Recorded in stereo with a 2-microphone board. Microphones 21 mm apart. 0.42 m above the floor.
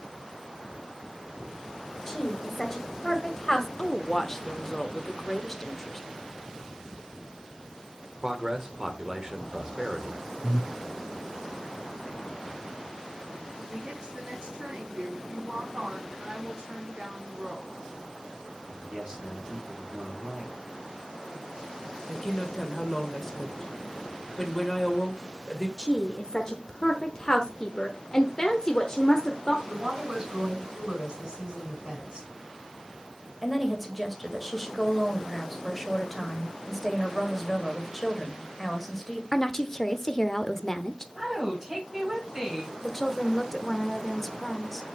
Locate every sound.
2.1 s a woman speaking: 20° left (ahead or behind), 2 m
3.8 s a woman speaking: 15° left (ahead or behind), 0.8 m
8.2 s a man speaking: 30° right (ahead or behind), 1.5 m
10.4 s breathing: 75° right (ahead or behind), 2.5 m
13.6 s a woman speaking: 45° right (ahead or behind), 3.5 m
18.7 s a man speaking: 45° right (ahead or behind), 4 m
22.1 s a woman speaking: 15° left (ahead or behind), 1.8 m
25.8 s a woman speaking: 30° left (ahead or behind), 0.9 m
29.7 s a woman speaking: 40° right (ahead or behind), 4.5 m
33.4 s a woman speaking: centre (ahead or behind), 2 m
39.3 s a woman speaking: 20° left (ahead or behind), 0.8 m
41.1 s a woman speaking: 15° right (ahead or behind), 3 m
42.8 s a woman speaking: 10° left (ahead or behind), 0.9 m